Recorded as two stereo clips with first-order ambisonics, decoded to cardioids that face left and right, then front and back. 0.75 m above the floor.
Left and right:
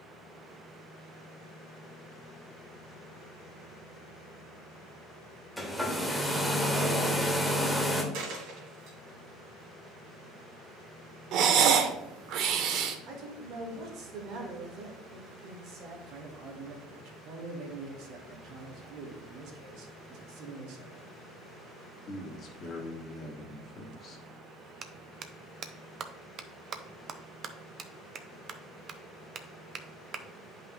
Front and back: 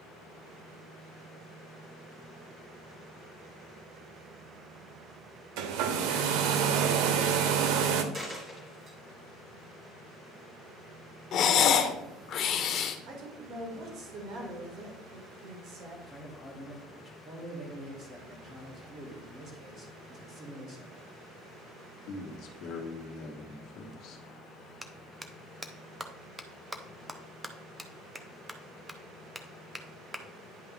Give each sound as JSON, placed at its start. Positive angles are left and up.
{"t": 5.6, "sound": "a hair dryer", "azimuth_deg": 180, "distance_m": 0.8}
{"t": 8.1, "sound": "a dropped coin", "azimuth_deg": -110, "distance_m": 2.5}
{"t": 11.3, "sound": "breathing", "azimuth_deg": -50, "distance_m": 0.7}
{"t": 13.1, "sound": "a woman speaking", "azimuth_deg": -135, "distance_m": 2.0}
{"t": 16.1, "sound": "a man speaking", "azimuth_deg": -115, "distance_m": 2.5}
{"t": 22.1, "sound": "a man speaking", "azimuth_deg": 35, "distance_m": 1.2}
{"t": 24.8, "sound": "a clap", "azimuth_deg": -100, "distance_m": 0.5}